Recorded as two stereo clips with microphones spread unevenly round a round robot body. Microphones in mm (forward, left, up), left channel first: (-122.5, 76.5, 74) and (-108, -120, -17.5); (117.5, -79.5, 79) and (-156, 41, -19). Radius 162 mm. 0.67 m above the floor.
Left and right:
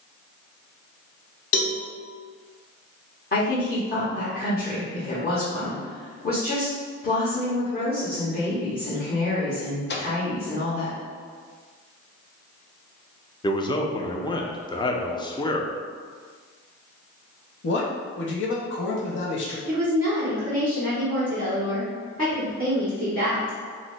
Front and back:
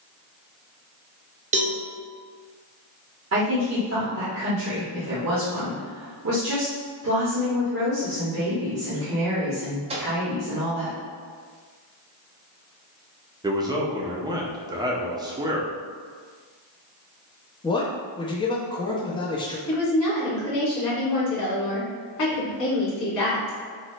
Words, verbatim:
I think he thought that country, if it was one, was just blossoming with roses and babies and canaries and coyotes and all that. It was up when I went, that I'll swear. What? Would you give up Corinth without a It struggle? was not inclination that he wanted, Eleanor. I could plainly see that.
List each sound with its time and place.
1.5 s a cowbell: 90° left, 0.7 m
3.3 s a woman speaking: 145° left, 1.3 m
9.9 s a microwave: 140° left, 0.6 m
13.4 s a man speaking: 170° right, 0.6 m
17.6 s a man speaking: 70° left, 0.7 m
19.7 s a woman speaking: 5° left, 1.4 m